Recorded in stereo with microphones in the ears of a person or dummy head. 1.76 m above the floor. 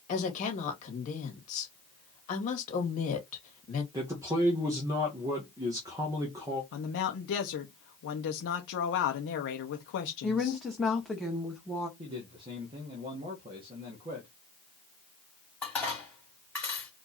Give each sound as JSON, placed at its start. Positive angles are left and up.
{"t": 0.1, "sound": "a woman speaking", "side_deg": 45, "distance_m": 1.9}
{"t": 3.9, "sound": "a man speaking", "side_deg": -20, "distance_m": 1.0}
{"t": 6.7, "sound": "a man speaking", "side_deg": 65, "distance_m": 1.0}
{"t": 10.2, "sound": "a woman speaking", "side_deg": 0, "distance_m": 1.0}
{"t": 12.0, "sound": "a man speaking", "side_deg": -25, "distance_m": 1.0}
{"t": 15.6, "sound": "dishes clattering", "side_deg": 15, "distance_m": 2.0}